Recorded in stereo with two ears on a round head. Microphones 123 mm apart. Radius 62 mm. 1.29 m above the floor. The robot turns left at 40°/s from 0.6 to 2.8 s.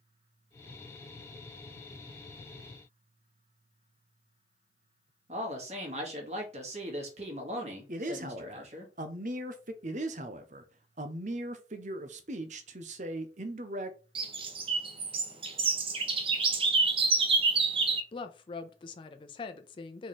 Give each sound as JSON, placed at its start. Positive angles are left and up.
{"t": 5.3, "sound": "a man speaking", "side_deg": -50, "distance_m": 1.6}
{"t": 7.9, "sound": "a man speaking", "side_deg": -60, "distance_m": 0.8}
{"t": 9.8, "sound": "a man speaking", "side_deg": -55, "distance_m": 0.6}
{"t": 14.2, "sound": "a bird", "side_deg": -40, "distance_m": 0.8}
{"t": 18.1, "sound": "a woman speaking", "side_deg": 35, "distance_m": 0.6}